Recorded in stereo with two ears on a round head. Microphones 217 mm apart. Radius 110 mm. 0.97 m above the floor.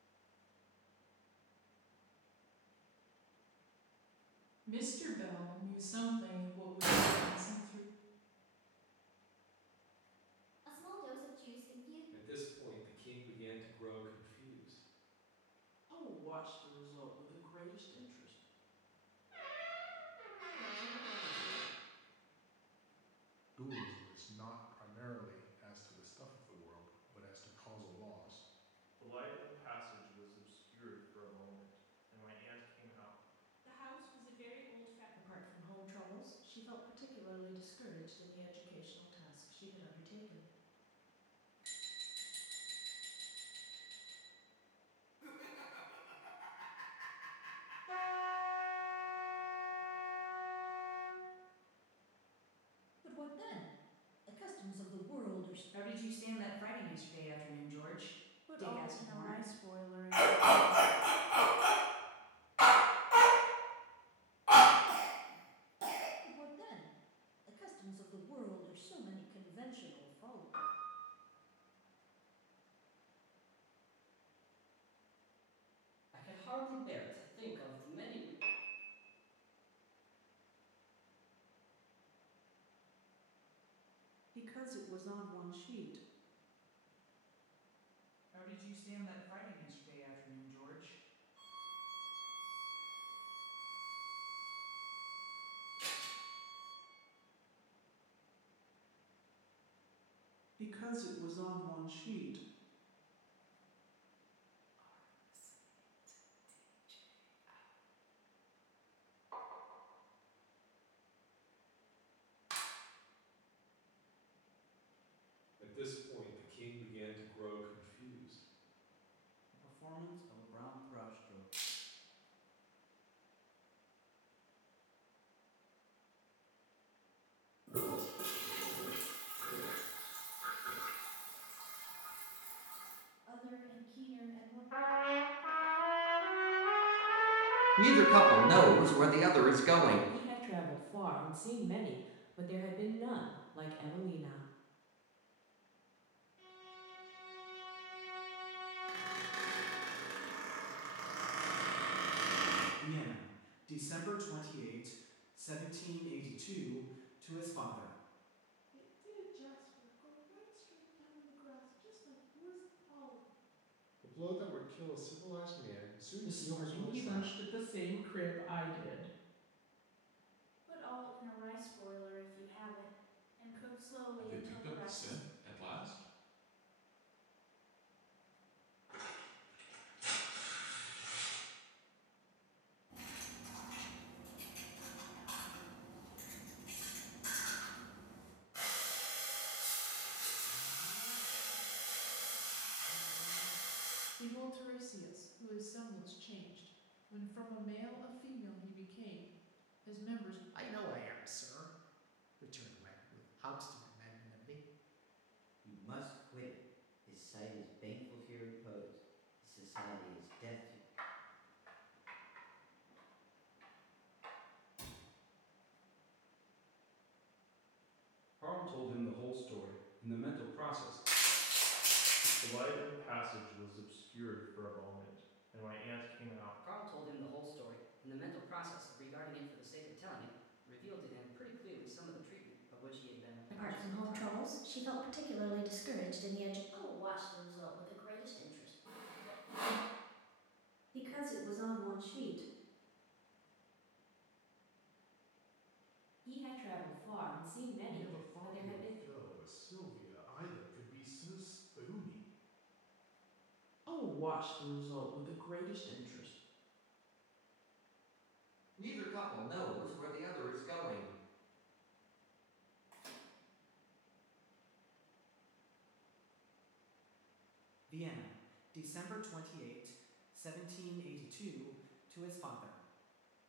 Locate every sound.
4.7 s a woman speaking: 35° right (ahead or behind), 1.1 m; by 7.8 s 20° right (ahead or behind), 1.8 m
6.8 s a gunshot: centre (ahead or behind), 1.6 m
10.7 s a woman speaking: 20° left (ahead or behind), 1.6 m
12.1 s a man speaking: 50° left (ahead or behind), 1.1 m
15.9 s a woman speaking: 65° left (ahead or behind), 1.5 m
19.3 s a squeak: 20° left (ahead or behind), 1.7 m
23.6 s a man speaking: 5° left (ahead or behind), 0.5 m
29.0 s a man speaking: 65° right (ahead or behind), 1.2 m
33.6 s a woman speaking: 30° left (ahead or behind), 0.9 m
35.2 s a woman speaking: 60° left (ahead or behind), 0.6 m
41.6 s tapping: 20° right (ahead or behind), 1.6 m
45.2 s laughter: 55° left (ahead or behind), 0.9 m
47.9 s a trumpet: 25° left (ahead or behind), 0.6 m
53.0 s a woman speaking: 20° left (ahead or behind), 0.7 m
55.7 s a woman speaking: 45° left (ahead or behind), 1.0 m
58.5 s a woman speaking: 10° right (ahead or behind), 0.5 m
60.1 s a dog barking: 30° left (ahead or behind), 1.3 m
64.9 s a cough: 40° right (ahead or behind), 0.6 m
66.2 s a woman speaking: 15° left (ahead or behind), 0.5 m
70.5 s a piano: 45° left (ahead or behind), 1.3 m
76.1 s a man speaking: 20° left (ahead or behind), 1.7 m
78.4 s a piano: 50° right (ahead or behind), 1.1 m
84.3 s a woman speaking: 40° right (ahead or behind), 0.6 m
88.3 s a woman speaking: 25° left (ahead or behind), 1.3 m
91.4 s a violin: 25° right (ahead or behind), 0.6 m
95.8 s scissors: 45° right (ahead or behind), 1.3 m
100.6 s a woman speaking: 50° right (ahead or behind), 0.8 m
104.8 s whispering: 70° right (ahead or behind), 1.1 m
109.3 s tapping: 15° right (ahead or behind), 0.6 m
112.5 s a clap: 50° right (ahead or behind), 0.7 m
115.6 s a man speaking: 35° left (ahead or behind), 2.0 m
119.5 s a man speaking: 35° left (ahead or behind), 0.6 m
121.5 s a crack: 5° right (ahead or behind), 1.3 m
127.7 s a toilet flushing: 10° right (ahead or behind), 0.7 m
133.3 s a woman speaking: 20° right (ahead or behind), 1.2 m
134.7 s a trumpet: 65° left (ahead or behind), 0.7 m
137.8 s a woman speaking: 50° right (ahead or behind), 0.6 m
140.1 s a woman speaking: 15° right (ahead or behind), 0.6 m
146.4 s a violin: 30° left (ahead or behind), 0.7 m
148.9 s a squeak: 55° right (ahead or behind), 0.8 m
152.8 s a man speaking: 60° left (ahead or behind), 0.9 m
158.7 s a woman speaking: 45° left (ahead or behind), 1.6 m
164.0 s a man speaking: 50° left (ahead or behind), 1.0 m
166.2 s a woman speaking: 20° left (ahead or behind), 0.7 m
170.7 s a woman speaking: 55° left (ahead or behind), 1.7 m
174.2 s a man speaking: 35° right (ahead or behind), 1.6 m
178.9 s tearing paper: 30° left (ahead or behind), 1.5 m
182.9 s cutlery clinking: 85° left, 1.3 m
188.5 s breathing: 15° left (ahead or behind), 0.8 m
194.2 s a woman speaking: 55° left (ahead or behind), 0.7 m
200.5 s a man speaking: 55° right (ahead or behind), 0.7 m
205.6 s a man speaking: 10° left (ahead or behind), 1.0 m
209.8 s footsteps: 50° left (ahead or behind), 1.7 m; by 214.3 s 55° right (ahead or behind), 1.5 m
214.8 s a cupboard door: 35° left (ahead or behind), 1.4 m
218.4 s a man speaking: 10° left (ahead or behind), 1.4 m
221.1 s crumpling: 35° left (ahead or behind), 1.1 m
222.4 s a man speaking: 10° left (ahead or behind), 0.7 m
226.6 s a man speaking: 50° left (ahead or behind), 1.2 m
233.5 s a woman speaking: 40° right (ahead or behind), 0.8 m
236.7 s a woman speaking: 15° left (ahead or behind), 1.7 m
238.8 s sawing: 20° left (ahead or behind), 1.4 m
240.9 s a woman speaking: 25° right (ahead or behind), 1.9 m
246.2 s a woman speaking: 45° left (ahead or behind), 1.4 m
247.9 s a man speaking: 25° left (ahead or behind), 0.9 m
253.9 s a woman speaking: 5° left (ahead or behind), 0.5 m
258.8 s a woman speaking: 20° left (ahead or behind), 1.9 m
262.9 s a microwave: 10° right (ahead or behind), 2.0 m
267.9 s a man speaking: 5° right (ahead or behind), 0.6 m